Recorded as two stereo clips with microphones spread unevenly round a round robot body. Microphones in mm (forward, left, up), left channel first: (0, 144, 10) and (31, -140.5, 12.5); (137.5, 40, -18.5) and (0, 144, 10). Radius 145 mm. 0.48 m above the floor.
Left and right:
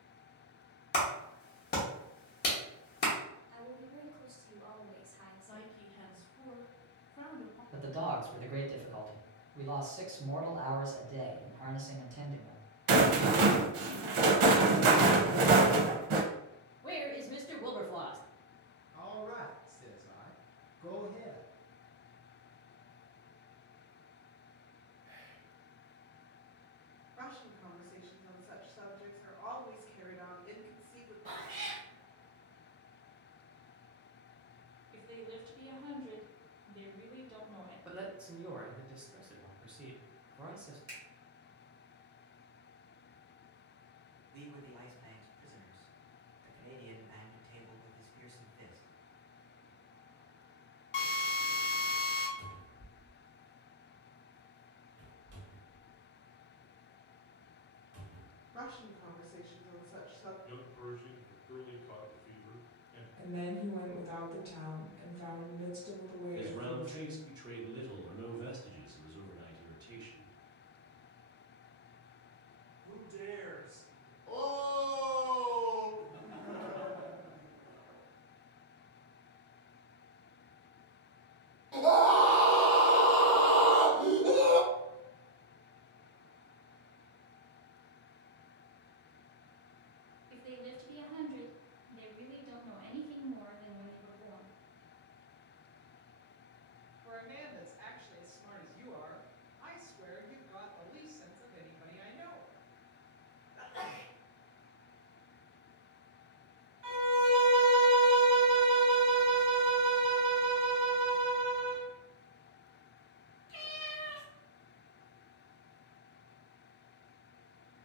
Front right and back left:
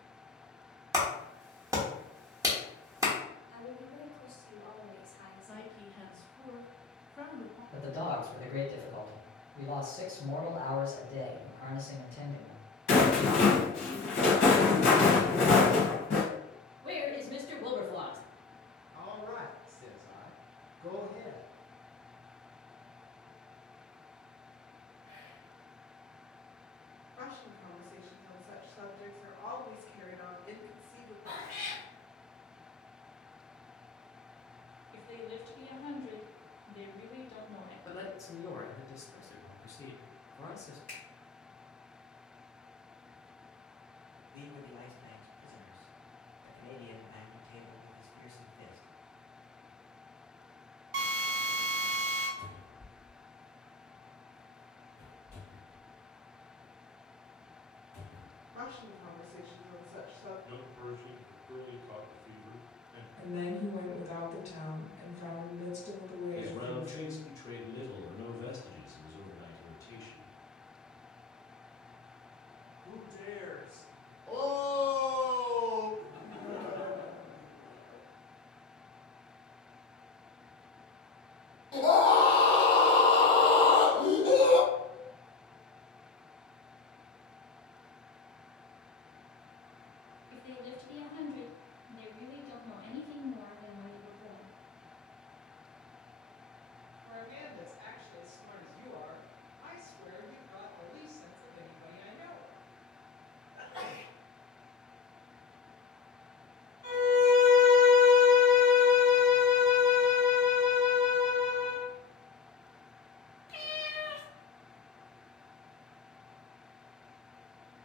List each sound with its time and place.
0.9 s a clap: 70° left, 0.8 m
3.5 s a woman speaking: 45° right, 1.2 m
5.5 s a woman speaking: 35° left, 0.9 m
7.7 s a man speaking: 130° right, 0.8 m
12.9 s a rattle: 80° right, 0.5 m
16.8 s a woman speaking: 150° left, 0.7 m
18.9 s a man speaking: 155° left, 1.3 m
25.0 s whispering: 150° right, 0.7 m
27.2 s a woman speaking: 15° left, 1.2 m
31.2 s a cat meowing: 150° right, 1.0 m
34.9 s a woman speaking: 15° right, 1.1 m
37.9 s a man speaking: straight ahead, 0.7 m
40.9 s a finger snap: 110° right, 1.7 m
44.3 s a man speaking: 95° right, 1.3 m
50.9 s a drill: 150° left, 0.6 m
52.4 s a cupboard door: 80° right, 1.3 m
58.5 s a woman speaking: 160° left, 0.8 m
60.4 s a man speaking: 65° left, 0.7 m
63.2 s a woman speaking: 20° right, 1.6 m
66.3 s a man speaking: 25° right, 0.9 m
72.8 s a man speaking: 105° right, 1.2 m
74.3 s a shout: 30° left, 1.4 m
76.0 s laughter: 5° left, 1.0 m
81.7 s a scream: 5° left, 1.3 m
90.3 s a woman speaking: 30° right, 1.4 m
97.0 s a woman speaking: 165° right, 0.9 m
103.5 s a sneeze: 90° left, 1.2 m
106.8 s a violin: 120° right, 1.4 m
113.5 s a cat meowing: 50° left, 1.0 m